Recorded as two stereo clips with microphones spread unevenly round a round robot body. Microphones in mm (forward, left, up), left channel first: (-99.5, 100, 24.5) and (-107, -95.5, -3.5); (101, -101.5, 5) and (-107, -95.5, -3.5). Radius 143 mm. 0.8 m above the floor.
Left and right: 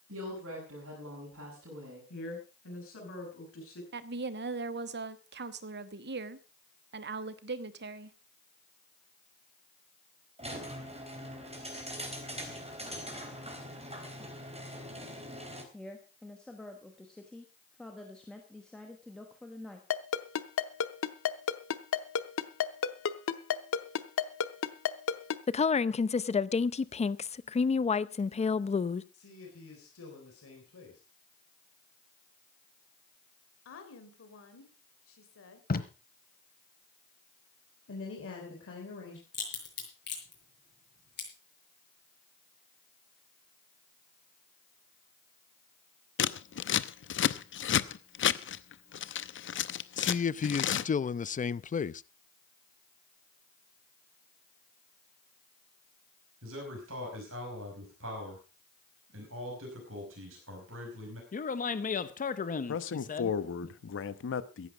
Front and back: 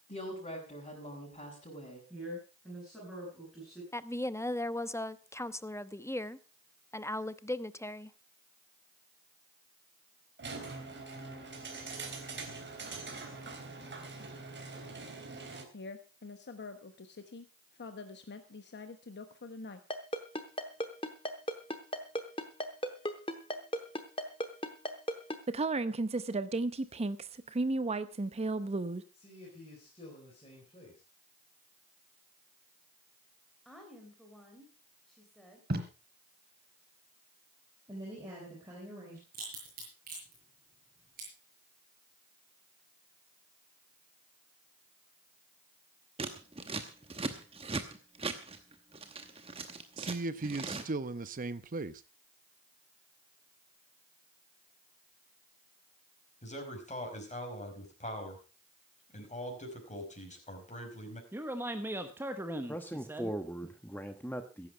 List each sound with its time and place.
0.1 s a woman speaking: 55° right, 7 m
2.1 s a woman speaking: 90° left, 9 m
3.9 s a woman speaking: 80° right, 1.0 m
10.4 s a squeak: 150° right, 4 m
15.7 s a woman speaking: 5° right, 1.1 m
19.9 s a ringtone: 70° left, 0.7 m
25.5 s a woman speaking: 140° left, 0.7 m
29.1 s a man speaking: 70° left, 4.5 m
33.6 s a woman speaking: 85° left, 3.5 m
35.7 s tape being pulled: 120° left, 1.1 m
37.9 s a woman speaking: 100° left, 3.5 m
39.3 s a crack: 115° left, 6.5 m
46.2 s scissors: 110° left, 0.8 m
50.0 s a man speaking: 140° left, 0.6 m
56.4 s a man speaking: 60° right, 5 m
61.3 s a man speaking: 110° left, 1.0 m
62.7 s a man speaking: 80° left, 0.9 m